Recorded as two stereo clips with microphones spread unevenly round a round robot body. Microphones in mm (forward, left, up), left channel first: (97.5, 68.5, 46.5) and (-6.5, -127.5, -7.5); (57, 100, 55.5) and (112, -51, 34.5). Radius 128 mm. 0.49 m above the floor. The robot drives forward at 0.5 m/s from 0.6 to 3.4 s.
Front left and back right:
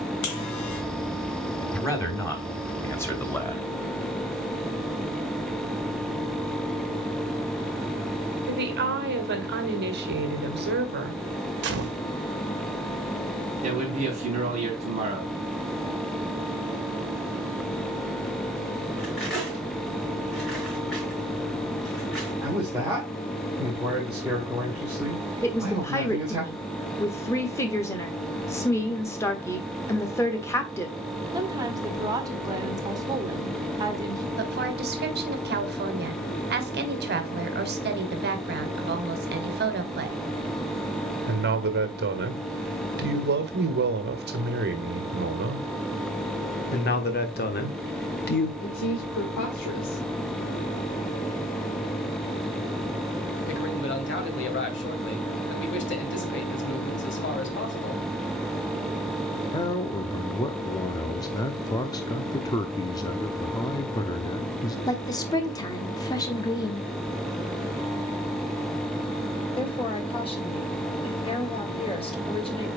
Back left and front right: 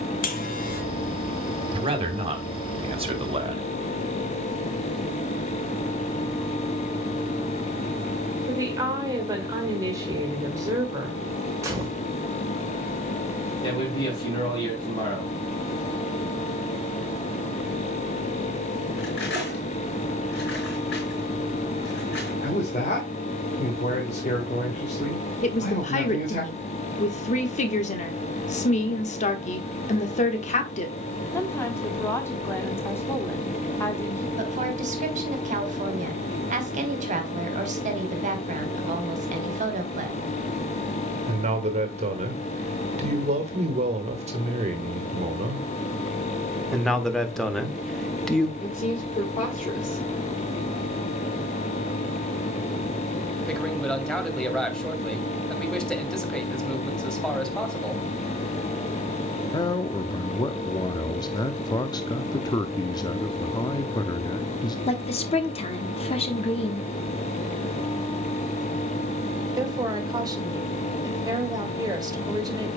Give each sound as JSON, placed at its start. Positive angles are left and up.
{"t": 0.2, "sound": "a buzzer", "azimuth_deg": 80, "distance_m": 1.9}
{"t": 1.7, "sound": "a man speaking", "azimuth_deg": -20, "distance_m": 3.5}
{"t": 8.5, "sound": "a woman speaking", "azimuth_deg": -135, "distance_m": 2.0}
{"t": 11.6, "sound": "a gunshot", "azimuth_deg": -140, "distance_m": 1.4}
{"t": 13.6, "sound": "a man speaking", "azimuth_deg": 180, "distance_m": 3.0}
{"t": 19.0, "sound": "cutlery clinking", "azimuth_deg": 150, "distance_m": 4.0}
{"t": 22.4, "sound": "a man speaking", "azimuth_deg": 165, "distance_m": 2.5}
{"t": 25.4, "sound": "a woman speaking", "azimuth_deg": 150, "distance_m": 1.3}
{"t": 31.3, "sound": "a woman speaking", "azimuth_deg": -170, "distance_m": 1.5}
{"t": 34.4, "sound": "a woman speaking", "azimuth_deg": -100, "distance_m": 1.8}
{"t": 41.3, "sound": "a man speaking", "azimuth_deg": -105, "distance_m": 1.7}
{"t": 46.7, "sound": "a man speaking", "azimuth_deg": 20, "distance_m": 1.8}
{"t": 48.6, "sound": "a woman speaking", "azimuth_deg": 65, "distance_m": 2.5}
{"t": 53.5, "sound": "a man speaking", "azimuth_deg": 25, "distance_m": 3.0}
{"t": 59.5, "sound": "a man speaking", "azimuth_deg": 145, "distance_m": 0.7}
{"t": 64.9, "sound": "a woman speaking", "azimuth_deg": 145, "distance_m": 1.1}
{"t": 69.6, "sound": "a woman speaking", "azimuth_deg": -10, "distance_m": 3.0}